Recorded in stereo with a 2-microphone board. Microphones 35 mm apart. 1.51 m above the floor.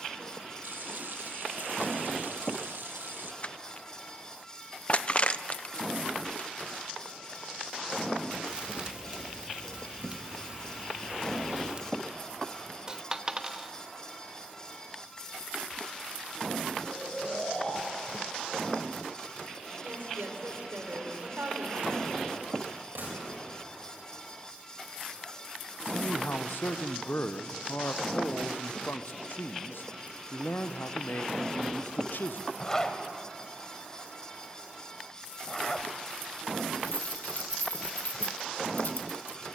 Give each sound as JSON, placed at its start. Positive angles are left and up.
{"t": 0.6, "sound": "frying", "side_deg": -75, "distance_m": 1.6}
{"t": 3.4, "sound": "crushing", "side_deg": 40, "distance_m": 0.7}
{"t": 8.5, "sound": "a thud", "side_deg": -30, "distance_m": 1.1}
{"t": 12.9, "sound": "a dropped coin", "side_deg": -20, "distance_m": 0.8}
{"t": 16.8, "sound": "snoring", "side_deg": 25, "distance_m": 8.0}
{"t": 19.8, "sound": "a woman speaking", "side_deg": -70, "distance_m": 4.5}
{"t": 22.9, "sound": "a gunshot", "side_deg": -80, "distance_m": 8.0}
{"t": 25.9, "sound": "a man speaking", "side_deg": 75, "distance_m": 0.9}
{"t": 32.6, "sound": "a zipper", "side_deg": 15, "distance_m": 1.9}
{"t": 36.8, "sound": "keys jangling", "side_deg": 65, "distance_m": 1.2}